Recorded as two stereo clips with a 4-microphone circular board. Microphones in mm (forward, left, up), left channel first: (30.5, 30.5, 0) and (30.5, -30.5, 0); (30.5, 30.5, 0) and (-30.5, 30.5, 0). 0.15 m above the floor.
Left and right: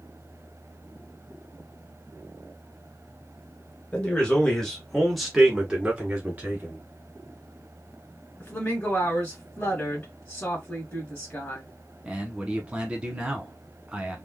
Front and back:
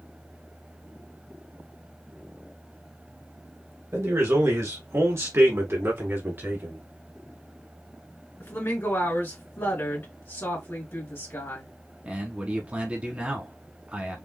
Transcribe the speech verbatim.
Then there is only his own statement that nothing has been taken. The flamingo hours fluttered softly through the sky. And what do you plan to do now? I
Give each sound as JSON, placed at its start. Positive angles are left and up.
{"t": 3.9, "sound": "a man speaking", "azimuth_deg": 160, "distance_m": 1.9}
{"t": 8.4, "sound": "a woman speaking", "azimuth_deg": 25, "distance_m": 2.0}
{"t": 12.1, "sound": "a man speaking", "azimuth_deg": -140, "distance_m": 1.1}